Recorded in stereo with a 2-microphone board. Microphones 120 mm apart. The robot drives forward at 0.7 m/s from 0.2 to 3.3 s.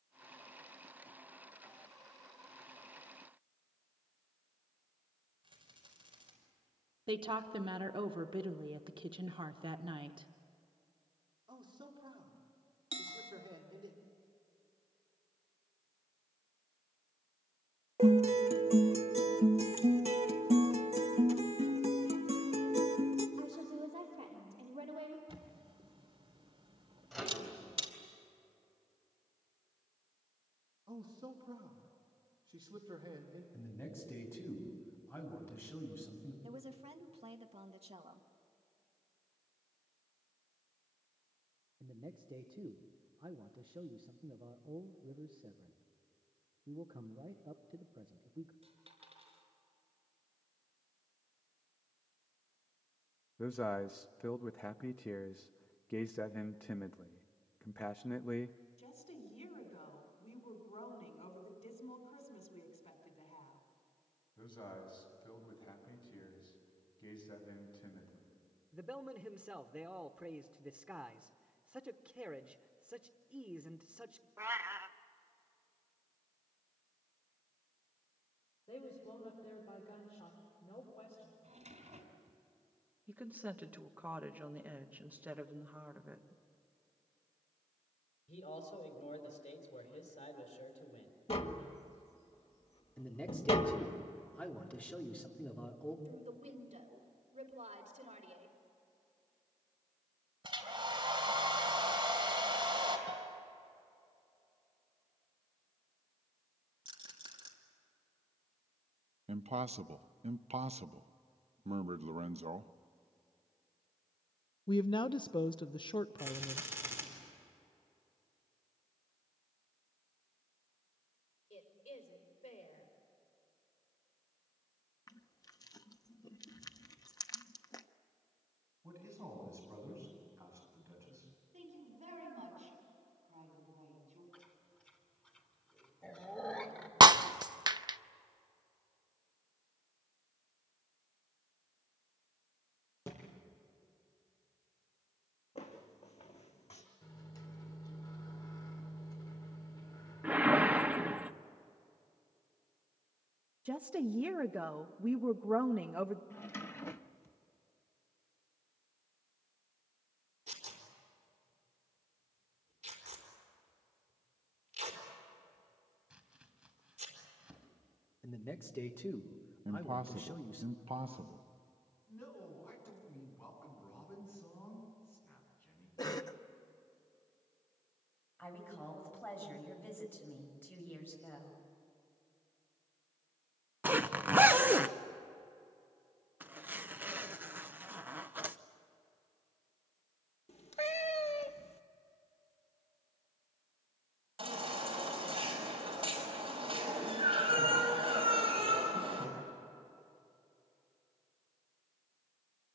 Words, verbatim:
They talked the matter over bitterly at the kitchen hearth that night. Those eyes, filled with happy tears, gazed at him timidly, compassionately. Those eyes, filled with happy tears, gazed at him timidly. The bellman himself they all praised to the skies. Such a carriage, such ease, and such And the next day, too, I want to show you something of our old. Through the window, replied Thénardier. Impossible, impossible, murmured Lorenzo. We have now disposed of the short parliament. It isn't fair. What is all this, brothers? Asked the Duchess. Thank you very much, cried the boy in joy. Just a year ago, we were groaning over. And the next day, too, I want to show you some. Impossible. No, I don't mean Welcome Robin song, snapped Jenny. I recall with pleasure your visit to me two years ago.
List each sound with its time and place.
5.4 s a rattle: 45° right (ahead or behind), 5.5 m
7.1 s a woman speaking: 45° right (ahead or behind), 1.0 m
11.5 s a man speaking: 40° right (ahead or behind), 4.5 m
12.9 s a bell: 65° right (ahead or behind), 3 m
18.0 s a guitar: 60° right (ahead or behind), 1.6 m
23.4 s a woman speaking: 65° right (ahead or behind), 2.5 m
25.3 s a camera shutter: 50° right (ahead or behind), 2.5 m
27.1 s a microwave: centre (ahead or behind), 6 m
30.9 s a man speaking: 40° right (ahead or behind), 2.5 m
33.5 s a man speaking: 20° left (ahead or behind), 7 m
36.4 s a woman speaking: 60° right (ahead or behind), 1.8 m
41.8 s a man speaking: 40° right (ahead or behind), 1.2 m
48.6 s a dropped coin: 55° right (ahead or behind), 5 m
53.4 s a man speaking: 15° left (ahead or behind), 0.5 m
58.8 s a woman speaking: 75° left (ahead or behind), 4 m
64.4 s a man speaking: 40° left (ahead or behind), 6 m
68.7 s a man speaking: 10° right (ahead or behind), 0.9 m
74.4 s a cat meowing: 20° right (ahead or behind), 0.8 m
78.7 s a woman speaking: 55° left (ahead or behind), 4 m
81.4 s a drawer: 80° right, 3.5 m
83.1 s a woman speaking: 15° right (ahead or behind), 1.5 m
88.3 s a man speaking: 75° left (ahead or behind), 3.5 m
91.3 s tapping: 55° left (ahead or behind), 1.9 m
93.0 s a man speaking: 10° left (ahead or behind), 3.5 m
96.0 s a woman speaking: 80° right, 4 m
100.4 s a hair dryer: 45° right (ahead or behind), 3.5 m
103.1 s a piano: 45° right (ahead or behind), 1.2 m
106.8 s a rattle: 50° right (ahead or behind), 3 m
109.3 s a man speaking: 60° right (ahead or behind), 0.6 m
114.7 s a woman speaking: 40° left (ahead or behind), 0.5 m
116.2 s a rattle: 20° right (ahead or behind), 4.5 m
121.5 s a woman speaking: 85° left, 4.5 m
125.1 s crushing: 30° left (ahead or behind), 0.7 m
128.8 s a man speaking: 20° right (ahead or behind), 8 m
131.5 s a woman speaking: 75° right (ahead or behind), 8.5 m
134.3 s chewing: 10° left (ahead or behind), 3 m
137.0 s breaking glass: 35° right (ahead or behind), 0.5 m
143.1 s a thud: 20° left (ahead or behind), 6 m
145.6 s footsteps: 65° left (ahead or behind), 3.5 m
147.0 s a microwave: 30° left (ahead or behind), 3.5 m
150.2 s a whoosh: 10° right (ahead or behind), 0.7 m
153.7 s a woman speaking: 15° right (ahead or behind), 0.6 m
156.3 s a drawer: 20° left (ahead or behind), 0.7 m
160.5 s tearing paper: 75° right (ahead or behind), 4.5 m
166.1 s chopping: 10° right (ahead or behind), 3 m
168.2 s a man speaking: 20° left (ahead or behind), 1.8 m
169.7 s a man speaking: 50° right (ahead or behind), 0.9 m
172.1 s a man speaking: 15° left (ahead or behind), 8.5 m
176.0 s a cough: 30° left (ahead or behind), 1.2 m
178.4 s a woman speaking: 15° left (ahead or behind), 6.5 m
183.8 s a zipper: 15° right (ahead or behind), 0.8 m
190.5 s a cat meowing: 60° left (ahead or behind), 1.1 m
194.4 s a baby crying: 50° right (ahead or behind), 6.5 m